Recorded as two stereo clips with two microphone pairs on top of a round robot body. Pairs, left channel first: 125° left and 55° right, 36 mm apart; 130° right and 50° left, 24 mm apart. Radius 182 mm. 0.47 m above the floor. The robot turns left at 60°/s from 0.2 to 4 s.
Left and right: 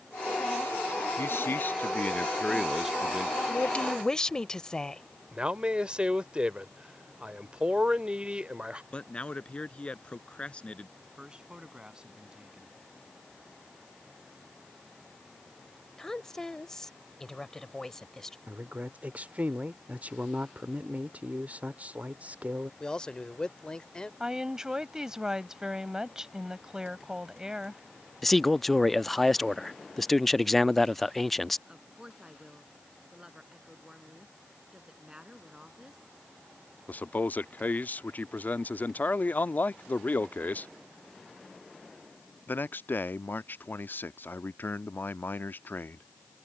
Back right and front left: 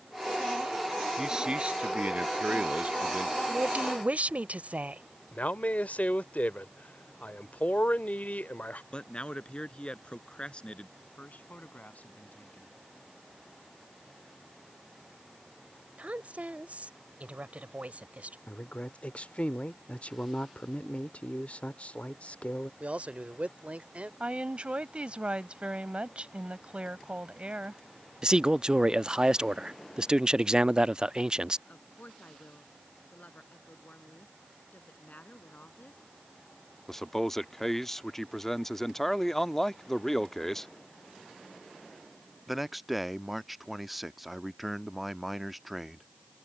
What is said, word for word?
He ceased to be an imperialist within... What do you wish me to say? Now may I say with David, I am poor and needy, and my... But now it appeared he had procrastinated. First photographs had been taken. Constance, interrupted a voice at this... I regret extremely that you will not permit me to use such slight skill. We also do the width, length, and... I enjoyed these rides very much in the clear, cold air. To see gold jewelry of the highest order, the student should examine that of the ancients. Of course I will, the lover echoed warmly. Does it matter what all this? The supposed case which he presents is entirely unlike the real case. The next day, March twenty-sixth, I returned to my miner's trade.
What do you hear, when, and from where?
1.2 s a man speaking: 125° left; by 3.4 s 5° right
3.5 s a woman speaking: 85° left; by 5.0 s 50° left
5.3 s a man speaking: 115° right
8.9 s a man speaking: 175° right
11.0 s a man speaking: 125° right
16.0 s a woman speaking: 45° left
18.5 s a man speaking: 100° right
22.8 s a man speaking: 55° left
24.2 s a woman speaking: 15° left
28.2 s a man speaking: 35° left
31.7 s a woman speaking: 130° right
36.9 s a man speaking: 155° left
42.5 s a man speaking: 135° left